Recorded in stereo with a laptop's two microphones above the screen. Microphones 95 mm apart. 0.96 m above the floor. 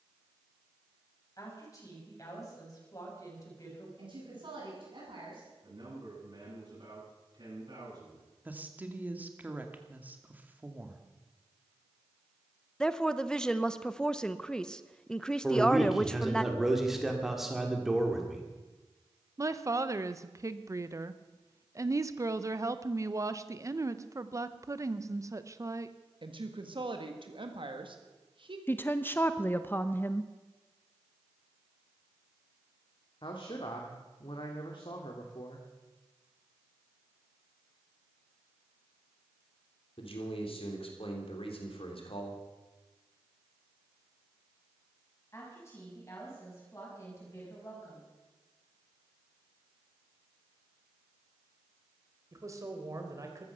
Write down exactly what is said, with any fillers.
After tea, the Ellisons flocked in to bid her. And to consolidate two empires. The number of men was about ten thousand. Fastidious correctness of form. Therefore the vision must perforce increase, increase For the ardor which from that. Let Rosie step outside the door with me. My father is a pig breeder, and these girls are helping me wash the innards for black puddings and such like. And to consolidate two empires, he... She turned sharply upon him. How should I, when I never saw her before? The Julius soon explained the reason for his call. After tea, the Ellisons flocked in to bid her welcome. It was so warm that I couldn't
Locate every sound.
1.4 s a woman speaking: 35° left (ahead or behind), 7 m
4.0 s a woman speaking: 55° right (ahead or behind), 7.5 m
5.6 s a man speaking: 45° right (ahead or behind), 9.5 m
8.4 s a woman speaking: 15° right (ahead or behind), 2 m
12.8 s a woman speaking: 10° left (ahead or behind), 0.6 m
15.4 s a man speaking: 5° right (ahead or behind), 2 m
19.4 s a woman speaking: 30° right (ahead or behind), 0.7 m
26.2 s a woman speaking: 55° right (ahead or behind), 1.7 m
28.7 s a woman speaking: 20° left (ahead or behind), 0.7 m
33.2 s a man speaking: 55° left (ahead or behind), 2 m
40.0 s a man speaking: 70° left (ahead or behind), 3 m
45.3 s a woman speaking: 30° left (ahead or behind), 6 m
52.3 s a man speaking: 35° right (ahead or behind), 3.5 m